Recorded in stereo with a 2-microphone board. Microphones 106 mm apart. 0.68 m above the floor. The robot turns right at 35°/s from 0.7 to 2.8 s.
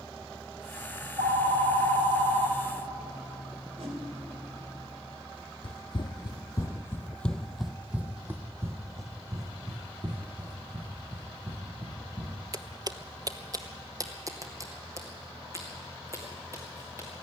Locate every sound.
1.0 s a phone ringing: 70° right, 3 m; by 4.8 s 10° right, 3 m
3.8 s a whoosh: 70° right (ahead or behind), 3.5 m
5.6 s running footsteps: 60° left (ahead or behind), 1.2 m; by 12.3 s 50° right (ahead or behind), 3.5 m
12.5 s footsteps: 35° right (ahead or behind), 0.8 m; by 17.1 s 30° right (ahead or behind), 4.5 m